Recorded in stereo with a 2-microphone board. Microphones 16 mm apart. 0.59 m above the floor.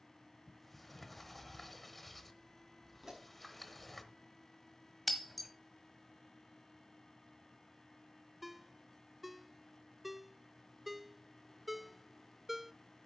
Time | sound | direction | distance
0.5 | a sliding door | 20° left (ahead or behind) | 1.1 m
3.0 | a pop | 45° right (ahead or behind) | 5 m
5.1 | breaking glass | 15° left (ahead or behind) | 1.3 m
8.4 | a ringtone | centre (ahead or behind) | 0.5 m